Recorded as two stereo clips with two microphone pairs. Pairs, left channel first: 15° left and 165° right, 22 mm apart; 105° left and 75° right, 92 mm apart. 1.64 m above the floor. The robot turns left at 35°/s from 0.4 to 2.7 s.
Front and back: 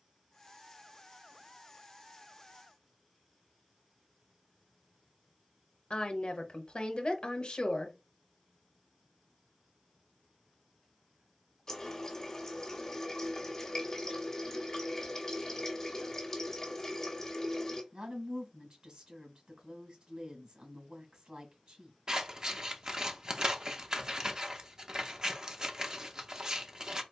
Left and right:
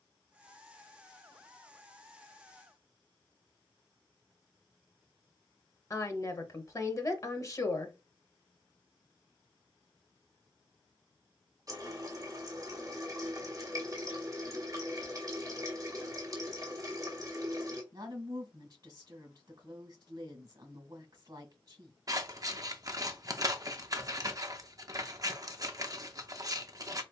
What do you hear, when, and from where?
5.9 s a woman speaking: 55° left, 0.7 m
11.7 s a running tap: 40° right, 1.1 m
17.9 s a woman speaking: 115° right, 1.6 m
22.1 s scissors: 110° right, 0.5 m